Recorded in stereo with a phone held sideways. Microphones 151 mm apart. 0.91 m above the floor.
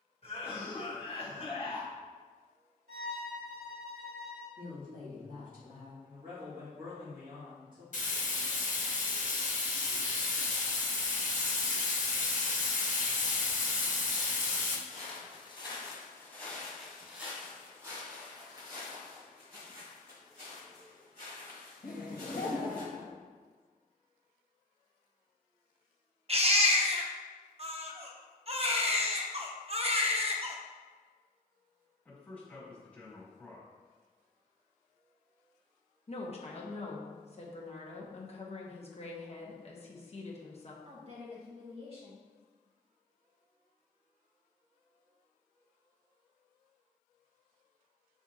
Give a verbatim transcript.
The old lady laughed aloud. The revel went whirlingly on until... At first that was the general cry. No, child, no, said Bernardo, uncovering his gray head as he seated himself. I'll better the humiliation.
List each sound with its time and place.
0.2 s a cough: 40° left (ahead or behind), 1.2 m
2.9 s a violin: 85° right, 1.9 m
4.6 s a woman speaking: 65° right (ahead or behind), 1.8 m
6.0 s a man speaking: 65° right (ahead or behind), 1.6 m
7.9 s frying: 55° left (ahead or behind), 0.9 m
14.9 s footsteps: 45° left (ahead or behind), 1.8 m; by 22.8 s 50° right (ahead or behind), 5.5 m
21.8 s laughter: 70° left (ahead or behind), 1.2 m
26.3 s a baby crying: 40° right (ahead or behind), 0.5 m
32.0 s a man speaking: 10° left (ahead or behind), 1.3 m
36.1 s a woman speaking: 45° left (ahead or behind), 0.9 m
40.9 s a woman speaking: 40° right (ahead or behind), 0.7 m